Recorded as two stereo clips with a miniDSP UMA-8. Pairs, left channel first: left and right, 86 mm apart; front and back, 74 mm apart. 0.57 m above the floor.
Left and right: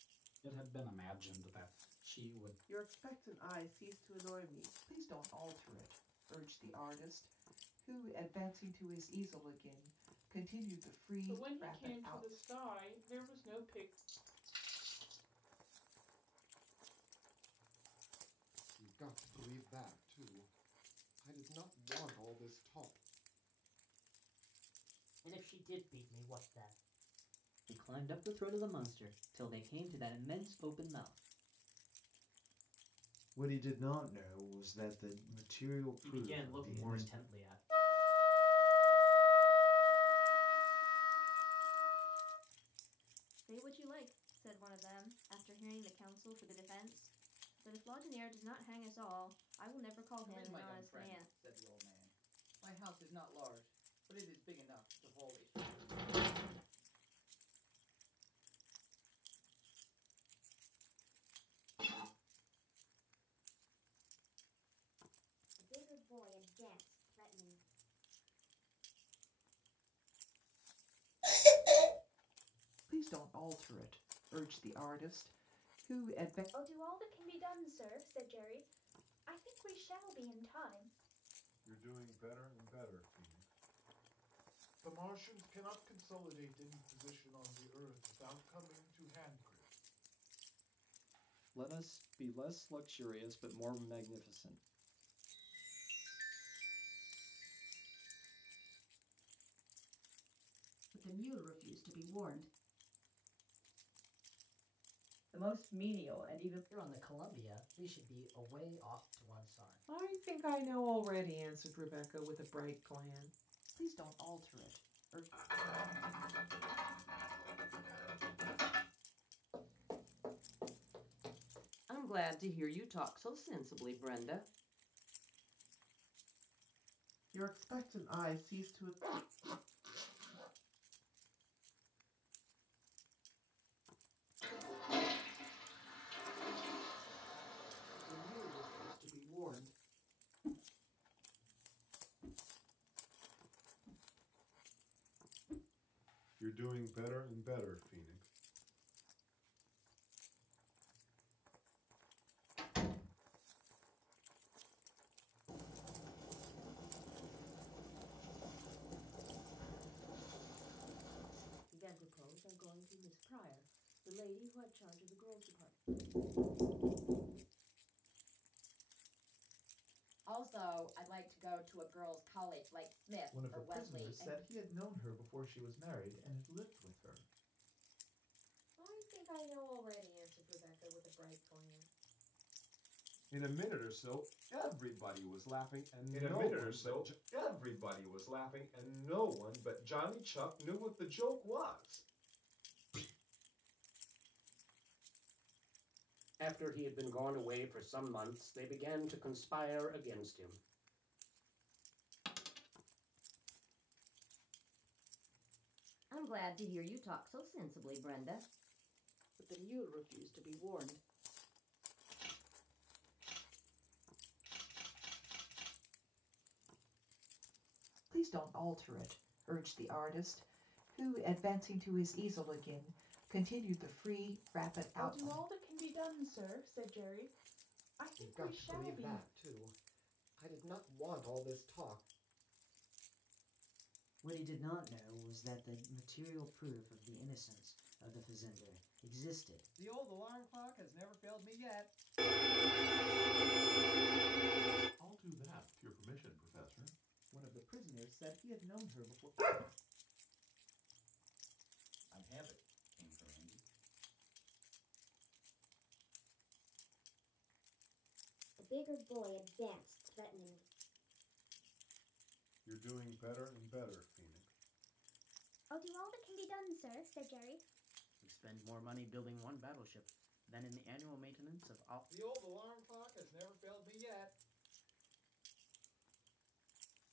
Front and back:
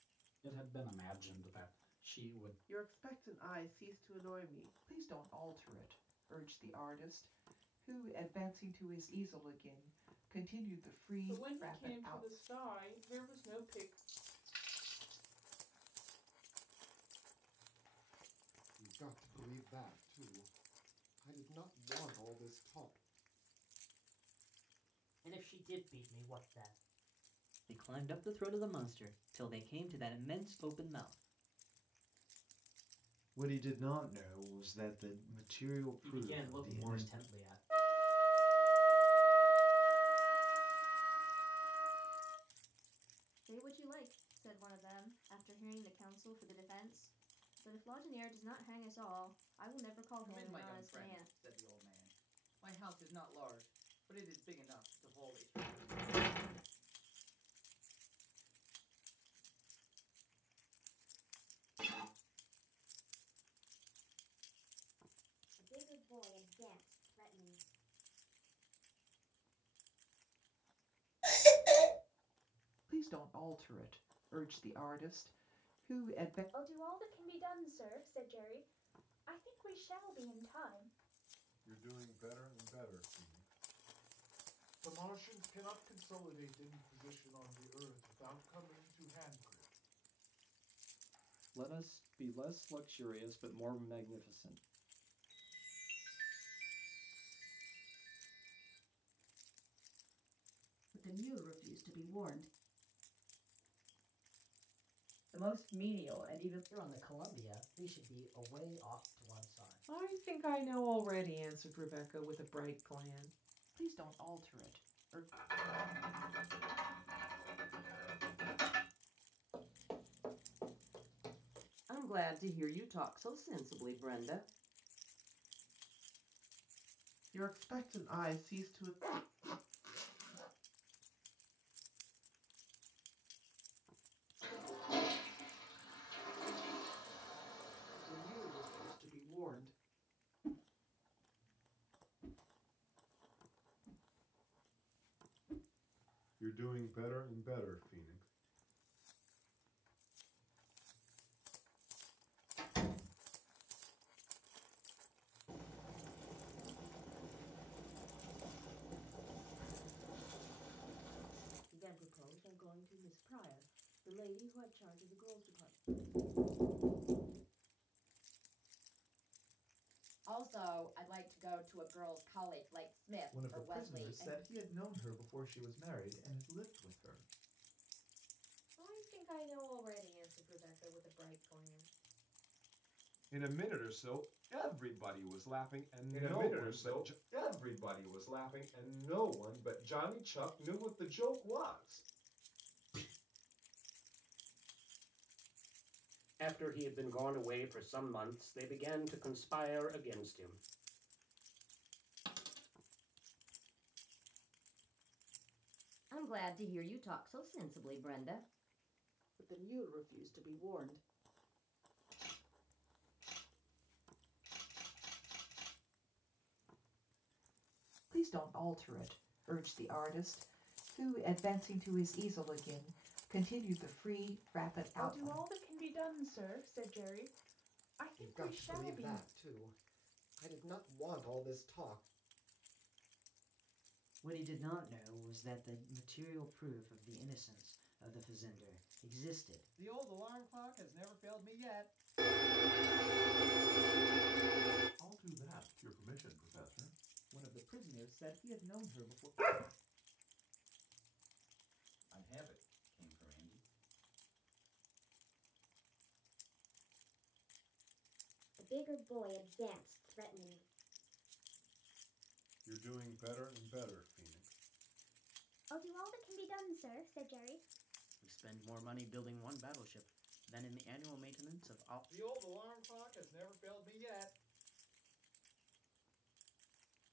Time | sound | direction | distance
0.4 | a man speaking | 25° left | 1.5 m
2.7 | a woman speaking | 50° left | 0.9 m
4.9 | a woman speaking | 125° right | 1.2 m
11.3 | a woman speaking | 5° right | 2 m
14.0 | a splash | 70° right | 1.5 m
18.8 | a man speaking | 10° left | 1.3 m
21.9 | crushing | 165° right | 1.1 m
25.2 | a man speaking | 60° left | 1.8 m
27.7 | a man speaking | 95° right | 0.9 m
33.4 | a man speaking | 110° left | 1.1 m
36.0 | a man speaking | 10° left | 2 m
37.7 | a flute | 110° left | 0.6 m
43.5 | a woman speaking | 20° left | 0.8 m
50.2 | a man speaking | 70° right | 1.7 m
55.5 | a rattle | 65° right | 0.5 m
61.8 | a guitar | 105° right | 0.7 m
65.6 | a woman speaking | 10° right | 1.9 m
71.2 | a baby crying | 80° right | 1.3 m
72.9 | a woman speaking | 30° left | 0.6 m
76.5 | a woman speaking | 5° right | 2 m
81.7 | a man speaking | 25° right | 2 m
84.8 | a man speaking | 10° right | 2 m
91.5 | a man speaking | 170° right | 0.6 m
95.3 | a chime | 60° right | 1.4 m
100.9 | a woman speaking | 5° right | 2.5 m
105.3 | a woman speaking | 135° right | 1.5 m
106.7 | a man speaking | straight ahead | 2.5 m
109.9 | a woman speaking | 50° right | 0.9 m
113.8 | a woman speaking | 115° left | 0.9 m
115.3 | a rattle | 35° left | 1.2 m
119.5 | footsteps | 115° right | 0.8 m
121.9 | a woman speaking | 175° left | 0.8 m
127.3 | a woman speaking | 90° right | 1.7 m
129.0 | a zipper | 55° right | 0.7 m
134.4 | a toilet flushing | 10° left | 1.1 m
137.9 | a woman speaking | 80° right | 1.9 m
140.4 | a whoosh | 40° right | 1.0 m
146.4 | a man speaking | 15° right | 1.4 m
152.6 | a door slam | 10° right | 2.5 m
155.5 | boiling | 60° left | 1.2 m
161.7 | a woman speaking | 25° left | 1.4 m
165.9 | knocking | 70° right | 1.2 m
170.3 | a woman speaking | 135° right | 1.1 m
173.3 | a man speaking | 40° right | 1.6 m
178.8 | a woman speaking | 70° right | 2 m
183.3 | a man speaking | 90° left | 1.0 m
186.1 | a man speaking | straight ahead | 2 m
192.9 | a clunk | straight ahead | 2.5 m
196.4 | a man speaking | 60° right | 1.7 m
202.2 | a dropped coin | 175° right | 0.7 m
206.1 | a woman speaking | 65° right | 0.6 m
209.4 | a woman speaking | 160° right | 0.9 m
212.1 | a camera shutter | 20° right | 1.8 m
218.1 | a woman speaking | 45° right | 1.2 m
225.0 | a woman speaking | 75° right | 1.6 m
228.2 | a man speaking | 25° right | 1.9 m
234.2 | a man speaking | 110° left | 1.0 m
239.8 | a woman speaking | 135° left | 0.9 m
242.2 | a violin | 170° right | 0.8 m
245.0 | a man speaking | 5° left | 1.7 m
247.3 | a man speaking | 45° right | 0.8 m
249.4 | a dog barking | 70° right | 0.7 m
252.1 | a man speaking | 15° right | 2 m
258.6 | a woman speaking | 65° left | 1.8 m
262.7 | a man speaking | 110° left | 0.9 m
265.7 | a woman speaking | 35° left | 0.7 m
268.2 | a man speaking | 65° right | 0.6 m
272.1 | a woman speaking | 65° right | 1.7 m